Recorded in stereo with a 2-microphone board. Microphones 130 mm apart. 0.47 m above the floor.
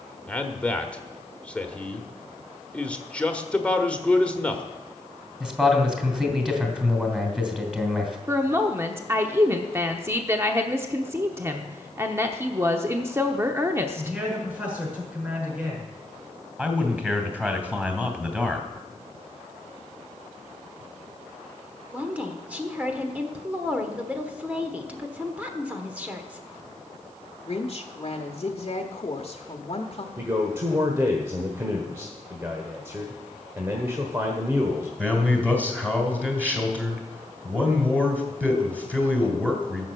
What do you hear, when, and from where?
0.3 s a man speaking: 10° left (ahead or behind), 1.3 m
5.4 s a man speaking: 5° right (ahead or behind), 2.5 m
8.3 s a woman speaking: 20° right (ahead or behind), 0.8 m
14.0 s a man speaking: 10° right (ahead or behind), 5.5 m
16.6 s a man speaking: 10° right (ahead or behind), 2.5 m
21.9 s a woman speaking: 10° right (ahead or behind), 1.3 m
27.5 s a woman speaking: 45° left (ahead or behind), 1.0 m
30.2 s a man speaking: 20° right (ahead or behind), 1.3 m
35.0 s a man speaking: 15° right (ahead or behind), 2.5 m